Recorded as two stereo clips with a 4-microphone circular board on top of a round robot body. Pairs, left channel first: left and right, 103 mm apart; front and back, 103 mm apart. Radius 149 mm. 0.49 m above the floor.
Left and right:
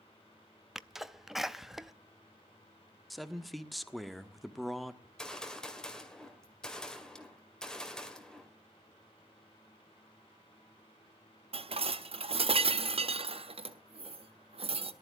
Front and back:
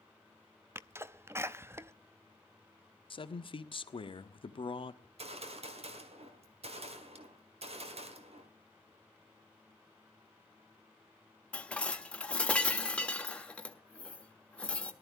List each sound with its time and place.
0.8 s a sneeze: 170° right, 0.7 m
3.1 s a man speaking: straight ahead, 1.2 m
5.0 s a gunshot: 175° left, 2 m
11.5 s dishes clattering: 80° right, 1.3 m